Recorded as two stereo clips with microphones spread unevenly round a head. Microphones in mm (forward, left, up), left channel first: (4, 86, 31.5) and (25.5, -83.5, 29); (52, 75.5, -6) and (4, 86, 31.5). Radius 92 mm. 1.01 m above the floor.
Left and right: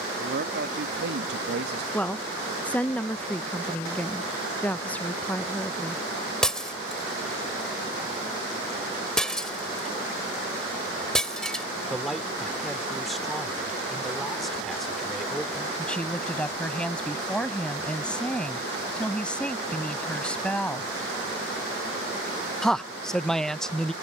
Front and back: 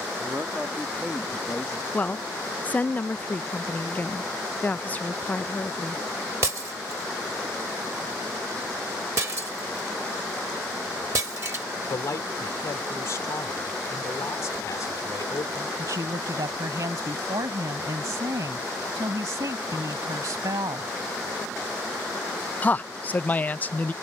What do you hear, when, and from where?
0.2 s a man speaking: 120° right; by 1.8 s 60° right
1.9 s a woman speaking: 15° left
6.4 s breaking glass: 175° right
11.9 s a man speaking: 10° left
15.8 s a woman speaking: straight behind
22.6 s a man speaking: 10° left